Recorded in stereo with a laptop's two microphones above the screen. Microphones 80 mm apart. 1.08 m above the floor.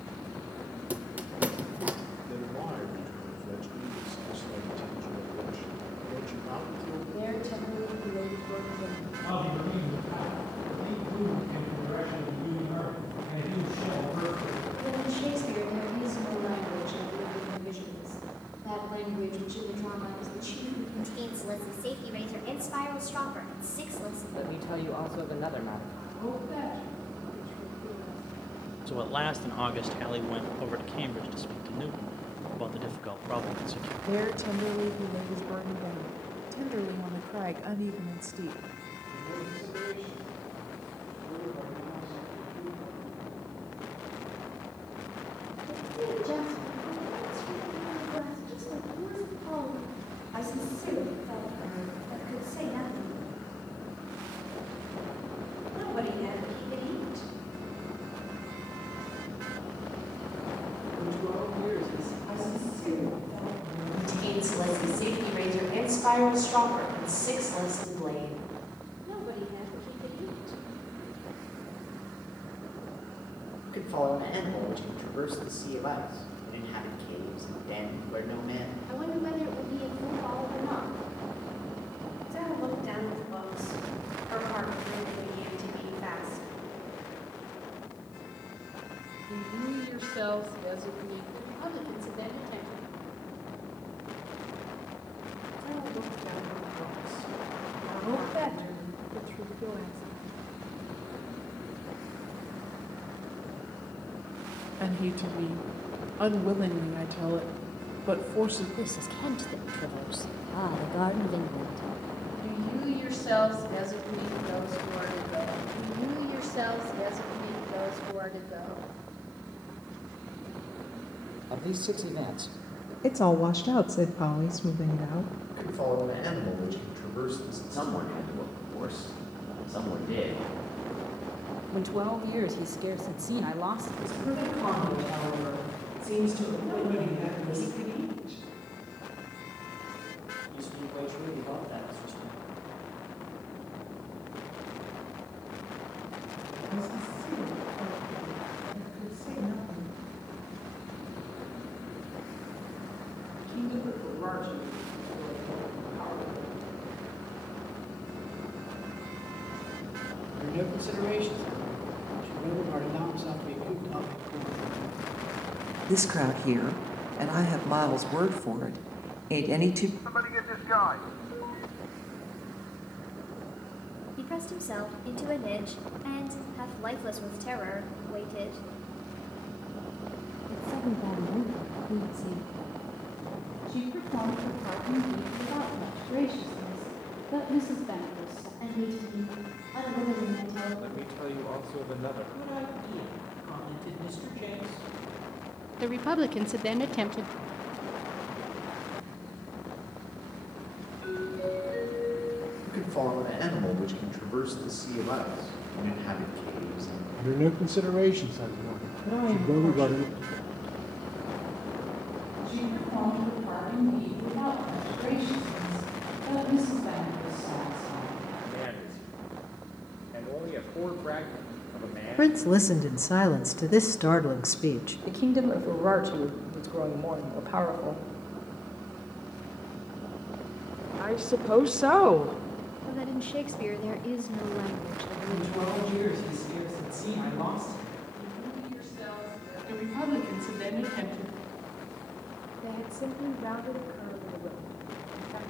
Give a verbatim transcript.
So at last, in August, Hallie went over to Cambridge to speak to Newton about the difficult problem in security. There, tenderly, he laid his burden down, tenderly on the crag, uneven and steep. I sincerely felt for her, but could say nothing. Nobody had to keep it eat. I sincerely felt contains Leslie's safety razor and spiral stropper and six Leslie blade. Nobody had to keep it eat. You could follow an animal which can traverse the sea of ice and inhabit caves and dens where no man. I wonder whether it would be a full ball or not. Sarah looked down at the books. Her heart really began to beat fast. You knew yourself as if you Republicans of that attention. Sarah looked down at the books. I hope that put through the glass. And hate to be unwillingly, I tell it, but forces this is Kent that traverse. Ah, the Garden of England. Do you yourselves designate those who are to go? Do you yourselves designate those who are to go? Of these six events, it's all washed out, said Polly, smoothing it out. You could follow an animal which can traverse this. Someone had to look, of course. Someone did. When twelve years he scarce had seen, I lost it. His perfect conduct, however, seems to have nobody happiness he could eat. You speak quite truly about that, Mister Smith. I was sincere, I could say nothing. Kingdom of marching. There are no considerations. This crowd here, and I have Miles' word for it, ain't any too... Somebody get this guy! He pressed himself into a niche and, half lifeless with terror, waited. It's seven thousand, we would see. She performed her part in deed without much graciousness, but Missus Bennet was and me to be unwilling to tell. Let me tell you also of another. Good idea, commented Mister James. The Republicans had then attempted. You could follow an animal which can traverse the sea of ice and inhabit caves. And... There are no considerations, I know. Should go regarding it. She performed her part in deed without much graciousness, but Missus Bennet was satisfied. Man is he, and only a poor fragment. Prince listened in silence to this startling speech. The kingdom of Urartu was growing more and more powerful. I suppose so. Well, that in Shakespeare there is no language. In twelve years he scarce had seen, I lost it. You yourselves, the Republicans had then attempted. They had simply rounded a curve in the road. In fact,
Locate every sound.
0.9 s a squeak: 20° right (ahead or behind), 0.8 m
2.3 s a man speaking: 5° left (ahead or behind), 2 m
7.1 s a woman speaking: 50° left (ahead or behind), 1.8 m
9.2 s a man speaking: 75° left (ahead or behind), 8.5 m
14.7 s a woman speaking: 40° left (ahead or behind), 6.5 m
20.9 s a woman speaking: 15° left (ahead or behind), 2.5 m
24.4 s a man speaking: 65° left (ahead or behind), 0.7 m
25.9 s a woman speaking: 50° left (ahead or behind), 8 m
28.9 s a man speaking: 10° left (ahead or behind), 0.5 m
34.0 s a woman speaking: 35° right (ahead or behind), 0.7 m
39.0 s a man speaking: 80° left, 4 m
45.7 s a woman speaking: 25° left (ahead or behind), 2.5 m
50.3 s a woman speaking: 45° left (ahead or behind), 7 m
55.7 s a woman speaking: 35° left (ahead or behind), 5.5 m
61.0 s a man speaking: 55° left (ahead or behind), 8.5 m
62.3 s a woman speaking: 55° left (ahead or behind), 9 m
63.9 s a woman speaking: 50° left (ahead or behind), 6 m
69.1 s a woman speaking: 55° right (ahead or behind), 1.4 m
73.7 s a man speaking: 90° left, 3 m
78.9 s a woman speaking: 10° left (ahead or behind), 3 m
82.3 s a woman speaking: 35° left (ahead or behind), 7 m
89.3 s a woman speaking: 70° right (ahead or behind), 1.0 m
91.3 s a woman speaking: 55° left (ahead or behind), 3 m
95.6 s a woman speaking: 80° left, 3.5 m
97.8 s a woman speaking: 30° right (ahead or behind), 1.1 m
104.8 s a woman speaking: 25° right (ahead or behind), 0.7 m
108.8 s a woman speaking: 65° left (ahead or behind), 0.5 m
112.4 s a woman speaking: 45° left (ahead or behind), 2.5 m
115.8 s a woman speaking: 45° right (ahead or behind), 1.1 m
121.5 s a man speaking: 85° right, 0.8 m
123.0 s a woman speaking: 45° left (ahead or behind), 0.5 m
125.5 s a man speaking: 65° left (ahead or behind), 4 m
127.7 s a man speaking: 35° left (ahead or behind), 1.2 m
131.7 s a man speaking: 50° right (ahead or behind), 0.9 m
134.0 s a woman speaking: 30° left (ahead or behind), 6 m
136.6 s a woman speaking: 5° right (ahead or behind), 4 m
140.5 s a man speaking: 85° left, 7.5 m
146.7 s a woman speaking: 5° left (ahead or behind), 5 m
153.4 s a woman speaking: 50° left (ahead or behind), 8 m
160.3 s a man speaking: 20° right (ahead or behind), 1.9 m
165.9 s a woman speaking: 35° right (ahead or behind), 1.1 m
170.1 s a man speaking: 45° left (ahead or behind), 0.5 m
174.2 s a woman speaking: 20° left (ahead or behind), 1.4 m
180.5 s a woman speaking: 45° left (ahead or behind), 0.9 m
183.7 s a woman speaking: 55° left (ahead or behind), 2 m
188.6 s a woman speaking: 55° left (ahead or behind), 3.5 m
190.8 s a man speaking: 80° left, 1.1 m
192.3 s a man speaking: 70° left (ahead or behind), 3 m
195.8 s a woman speaking: 10° right (ahead or behind), 0.6 m
201.0 s a doorbell: 70° left (ahead or behind), 8 m
202.7 s a man speaking: 55° left (ahead or behind), 1.7 m
207.2 s a man speaking: 35° right (ahead or behind), 0.6 m
209.1 s a woman speaking: 70° left (ahead or behind), 0.9 m
212.4 s a woman speaking: 75° left (ahead or behind), 4.5 m
218.4 s a man speaking: 30° left (ahead or behind), 0.6 m
222.2 s a woman speaking: 35° left (ahead or behind), 0.5 m
225.1 s a woman speaking: 35° right (ahead or behind), 1.3 m
231.0 s a woman speaking: 10° right (ahead or behind), 0.5 m
232.9 s a woman speaking: 15° left (ahead or behind), 0.9 m
235.3 s a man speaking: 80° left, 8.5 m
238.1 s a woman speaking: 85° left, 7.5 m
239.7 s a woman speaking: 15° right (ahead or behind), 3.5 m
242.6 s a woman speaking: 50° left (ahead or behind), 1.8 m